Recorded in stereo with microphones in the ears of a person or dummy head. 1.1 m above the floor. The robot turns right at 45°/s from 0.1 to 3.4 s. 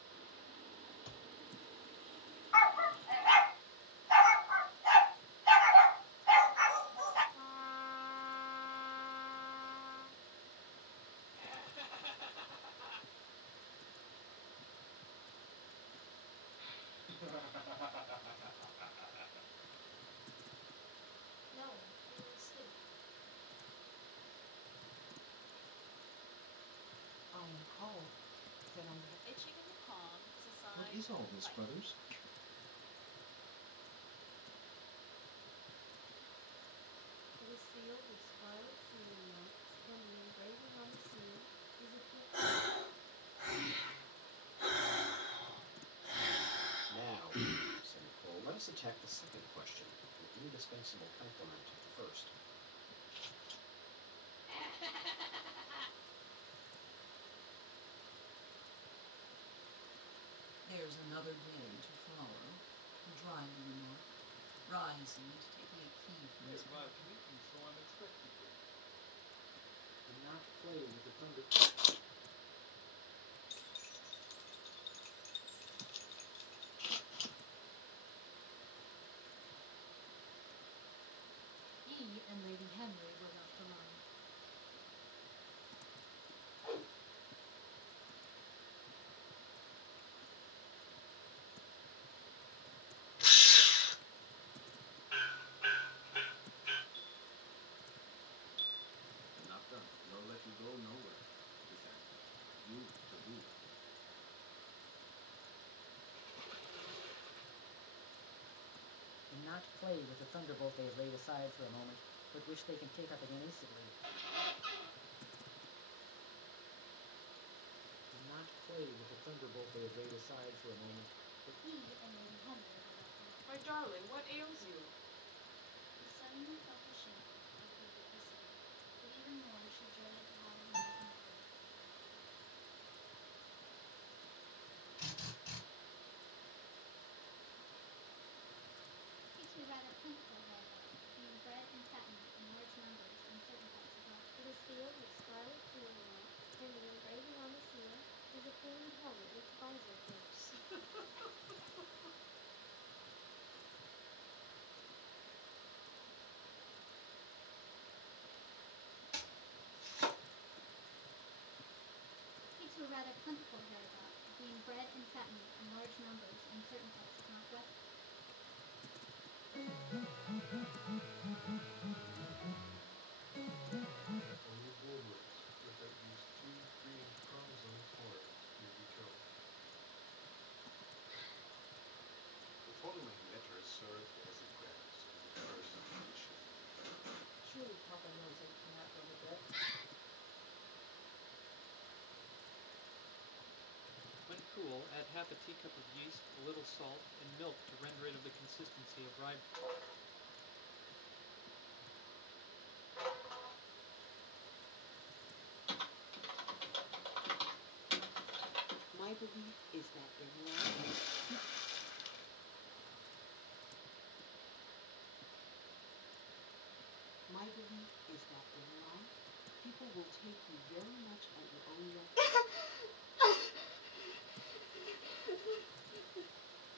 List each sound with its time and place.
1.1 s a thud: 55° left (ahead or behind), 1.9 m
2.5 s a dog barking: 5° left (ahead or behind), 1.1 m; by 7.2 s 25° right (ahead or behind), 1.1 m
7.3 s a trumpet: 10° right (ahead or behind), 1.0 m
11.4 s laughter: 30° right (ahead or behind), 2 m
16.6 s laughter: 60° right (ahead or behind), 1.0 m
21.5 s a woman speaking: 40° right (ahead or behind), 2.5 m
27.3 s a woman speaking: 5° left (ahead or behind), 2 m
29.2 s a woman speaking: 15° left (ahead or behind), 0.7 m
30.8 s a man speaking: 40° right (ahead or behind), 0.8 m
32.1 s a finger snap: 10° left (ahead or behind), 1.9 m
37.4 s a woman speaking: 80° right, 0.8 m
42.3 s a gasp: 45° right (ahead or behind), 1.6 m
46.9 s a man speaking: 25° right (ahead or behind), 1.6 m
53.1 s scissors: 15° right (ahead or behind), 1.9 m
54.5 s laughter: 15° right (ahead or behind), 0.9 m
60.7 s a woman speaking: 55° right (ahead or behind), 1.5 m
66.5 s a man speaking: 10° left (ahead or behind), 1.0 m
70.1 s a man speaking: 40° right (ahead or behind), 0.9 m
71.5 s scissors: 45° left (ahead or behind), 0.6 m
73.5 s keys jangling: 45° left (ahead or behind), 0.6 m
76.8 s scissors: 25° left (ahead or behind), 1.0 m
81.9 s a woman speaking: 50° right (ahead or behind), 0.7 m
86.6 s a whoosh: 5° left (ahead or behind), 1.5 m
93.2 s a drill: 30° left (ahead or behind), 0.6 m
95.1 s hammering: 20° right (ahead or behind), 0.9 m
96.9 s a bell: 80° right, 0.8 m
99.4 s a man speaking: 55° right (ahead or behind), 0.9 m
106.1 s a squeak: 75° right (ahead or behind), 0.9 m
109.3 s a man speaking: 55° left (ahead or behind), 0.6 m
114.0 s a squeak: 80° right, 1.1 m
118.1 s a man speaking: 30° right (ahead or behind), 0.7 m
121.6 s a woman speaking: 20° right (ahead or behind), 1.9 m
123.5 s a woman speaking: 10° right (ahead or behind), 1.9 m
126.0 s a woman speaking: 40° right (ahead or behind), 1.8 m
130.7 s a guitar: 30° right (ahead or behind), 2.5 m
135.0 s a drill: 40° right (ahead or behind), 2.5 m
139.4 s a woman speaking: 50° right (ahead or behind), 0.9 m
144.4 s a woman speaking: 10° left (ahead or behind), 1.0 m
150.3 s a giggle: 20° right (ahead or behind), 1.0 m
159.1 s chopping: 55° right (ahead or behind), 0.9 m
162.6 s a woman speaking: 45° right (ahead or behind), 1.0 m
169.5 s a piano: 5° right (ahead or behind), 1.6 m
174.4 s a man speaking: 25° right (ahead or behind), 1.6 m
181.1 s a bird: 35° right (ahead or behind), 2 m
182.6 s a man speaking: 5° right (ahead or behind), 1.0 m
185.3 s a rattle: 55° right (ahead or behind), 0.7 m
187.4 s a woman speaking: 5° left (ahead or behind), 1.1 m
189.5 s a bird: 15° right (ahead or behind), 1.8 m
194.3 s a man speaking: 20° left (ahead or behind), 0.6 m
199.5 s dishes clattering: 15° right (ahead or behind), 0.7 m
205.7 s typing on a keyboard: 40° right (ahead or behind), 0.9 m
208.9 s a woman speaking: 25° left (ahead or behind), 0.6 m
210.5 s a splash: 60° left (ahead or behind), 0.7 m
217.3 s a woman speaking: 45° left (ahead or behind), 0.7 m
222.2 s a gasp: 20° left (ahead or behind), 0.7 m